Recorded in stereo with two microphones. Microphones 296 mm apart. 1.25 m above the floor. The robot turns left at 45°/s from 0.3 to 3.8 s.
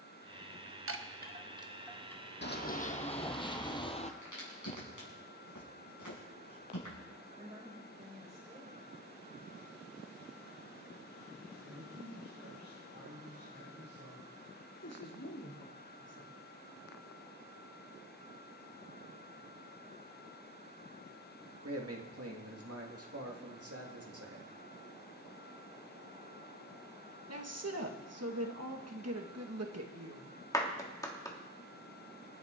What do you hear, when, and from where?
0.9 s a chime: 50° right (ahead or behind), 1.2 m; by 2.2 s 15° left (ahead or behind), 1.2 m
2.4 s running footsteps: 35° left (ahead or behind), 2 m; by 4.1 s 25° left (ahead or behind), 1.4 m
4.2 s a crack: 85° left, 7 m
7.4 s a woman speaking: 20° right (ahead or behind), 6.5 m
11.6 s a man speaking: 35° right (ahead or behind), 10 m
14.8 s a man speaking: 60° left (ahead or behind), 3 m
21.6 s a man speaking: 50° right (ahead or behind), 1.8 m
27.3 s a woman speaking: 55° right (ahead or behind), 1.9 m
30.5 s a clap: 10° left (ahead or behind), 1.9 m